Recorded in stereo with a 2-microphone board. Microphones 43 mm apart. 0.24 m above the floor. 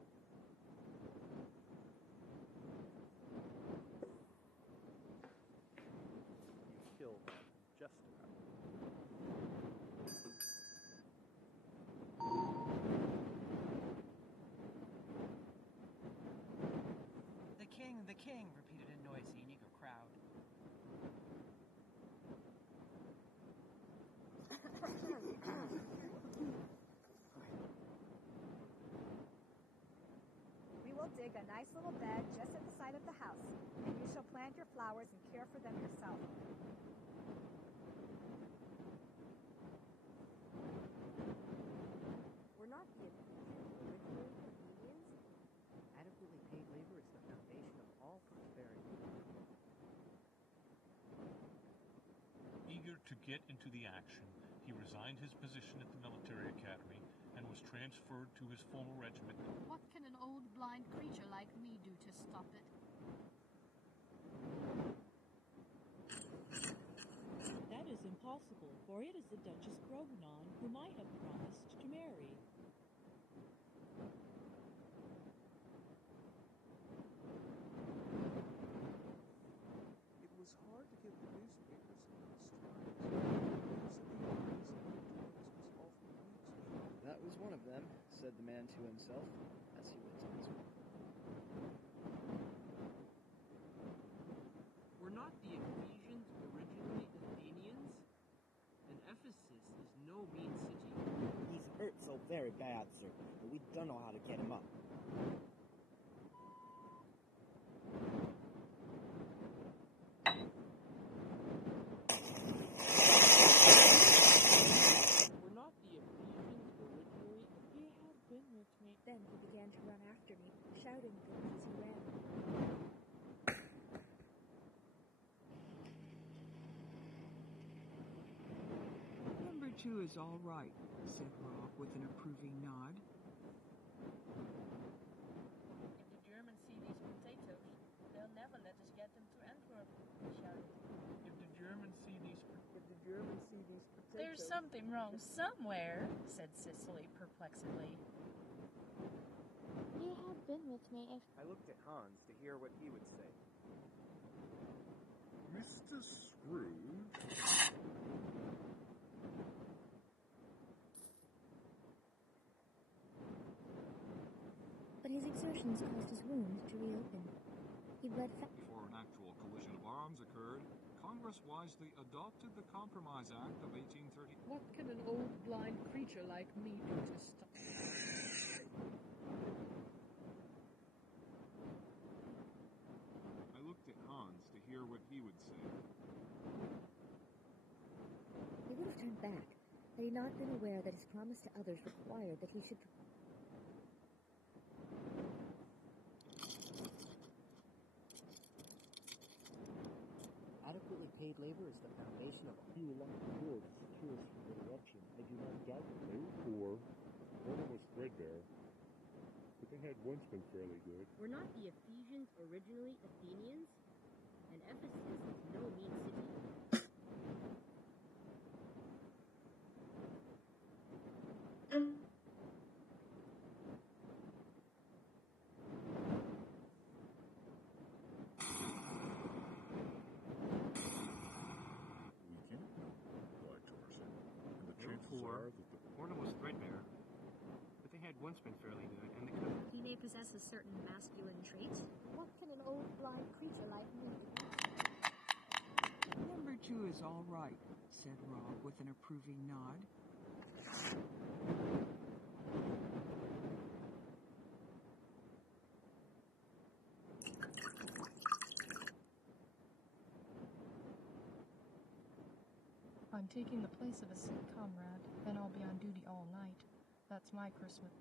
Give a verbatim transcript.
You killed that just about. The king, the king, repeated a noisy and eager crowd. We will dig a nice little bed just at the side of the house, and you shall plant your flowers and care for them yourself. We're not Vietnamese, originally Indians. Adequately paid labor is the foundation of all prosperity. Eager to get into the action, he resigned his position at the military academy and was transferred to his former regiment. What can an old blind creature like me do to stop it? That is impossible, for it is the Duchess Grognon whom I have promised to marry. It was hard to get the newspapers in those times. News of the armies and the was often weeks. That was one of them, said the man to himself, as he lit his way. Were not the Ephesians originally Athenians? And Ephesus is no mean city. He's hurt so very bad, sir, but we don't know how to get him up. Then he began to run after me, shouting things as he ran. Number two is all right, said Rob with an approving nod. If the Germans see these potatoes, they'll never let us get them to Antwerp, he shouted. If the Germans see these if the Germans see these potatoes... There's something wrong somewhere, said Cicely perplexedly. You have been with me if... I looked at Hans to hear what he would say. Mister Scrooge? But his exertions caused his wound to reopen. He bled fast. Before an actual collision of arms occurred, Congress wisely adopted the Compromise Act of eighteen thirty. What can an old blind creature like me do to stop... I looked at Hans to hear what he would say. He would have turned back, had he not been aware that his promise to others required that he should... Adequately paid labor is the foundation of all. You lock the door that secures from interruption. I do not doubt that they were poor, one almost threadbare, but they had once been fairly good. Were not the Ephesians originally Athenians? And Ephesus is no mean city. Poor, Orna was threadbare, but they had once been fairly good, and they could. He may possess a certain masculine trait. What can an old blind creature like me do? Number two is all right, said Rob with an approving nod. I'm taking the place of a sick comrade, then I'll be on duty all night. That's my Christmas.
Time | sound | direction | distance
4.0 | footsteps | 65° left (ahead or behind) | ?
6.7 | a man speaking | centre (ahead or behind) | ?
10.1 | a doorbell | 30° right (ahead or behind) | ?
12.2 | an alarm | 5° right (ahead or behind) | ?
17.6 | a woman speaking | 10° left (ahead or behind) | ?
24.4 | throat clearing | 55° left (ahead or behind) | ?
30.8 | a woman speaking | 30° right (ahead or behind) | ?
42.6 | a man speaking | 85° left | ?
45.9 | a man speaking | 15° left (ahead or behind) | ?
52.7 | a man speaking | 20° left (ahead or behind) | ?
59.7 | a woman speaking | 10° left (ahead or behind) | ?
66.1 | a squeak | 60° left (ahead or behind) | ?
67.7 | a woman speaking | 5° left (ahead or behind) | ?
80.2 | a woman speaking | 20° left (ahead or behind) | ?
87.0 | a man speaking | 30° right (ahead or behind) | ?
95.0 | a man speaking | 20° right (ahead or behind) | ?
101.5 | a man speaking | 65° left (ahead or behind) | ?
106.3 | a flute | 40° left (ahead or behind) | ?
110.3 | a piano | 35° left (ahead or behind) | ?
112.1 | crumpling | 70° left (ahead or behind) | ?
115.4 | a man speaking | 25° left (ahead or behind) | ?
117.7 | a woman speaking | 5° right (ahead or behind) | ?
119.1 | a woman speaking | 75° left (ahead or behind) | ?
123.5 | a door slam | 65° right (ahead or behind) | ?
125.5 | a microwave | 5° right (ahead or behind) | ?
129.4 | a woman speaking | 35° left (ahead or behind) | ?
136.0 | a woman speaking | 15° right (ahead or behind) | ?
141.2 | a woman speaking | 30° left (ahead or behind) | ?
142.7 | a woman speaking | 80° left | ?
144.2 | a woman speaking | 5° left (ahead or behind) | ?
150.0 | a woman speaking | 30° left (ahead or behind) | ?
151.4 | a man speaking | 45° right (ahead or behind) | ?
155.4 | a man speaking | 70° left (ahead or behind) | ?
157.1 | tearing paper | 45° right (ahead or behind) | ?
160.9 | a dropped coin | 20° left (ahead or behind) | ?
165.0 | a woman speaking | 70° right (ahead or behind) | ?
168.6 | a man speaking | 20° right (ahead or behind) | ?
174.5 | a woman speaking | 35° right (ahead or behind) | ?
177.6 | a zipper | 70° right (ahead or behind) | ?
183.5 | a man speaking | 10° right (ahead or behind) | ?
188.7 | a woman speaking | 70° right (ahead or behind) | ?
191.9 | a snare drum | 20° right (ahead or behind) | ?
196.2 | a pop | 30° right (ahead or behind) | ?
200.6 | a man speaking | 80° right | ?
202.8 | a man speaking | 55° left (ahead or behind) | ?
206.1 | a man speaking | 75° right (ahead or behind) | ?
211.2 | a man speaking | 35° right (ahead or behind) | ?
216.7 | a snare drum | 70° right (ahead or behind) | ?
221.7 | a violin | 60° left (ahead or behind) | ?
228.4 | an explosion | 45° left (ahead or behind) | ?
232.2 | a man speaking | 65° right (ahead or behind) | ?
234.8 | a man speaking | 35° left (ahead or behind) | ?
239.6 | a woman speaking | 60° right (ahead or behind) | ?
242.1 | a woman speaking | 80° right | ?
244.4 | a clap | 25° left (ahead or behind) | ?
246.2 | a woman speaking | 35° right (ahead or behind) | ?
250.4 | tearing paper | 80° left | ?
257.2 | dripping | 65° left (ahead or behind) | ?
263.1 | a woman speaking | 15° right (ahead or behind) | ?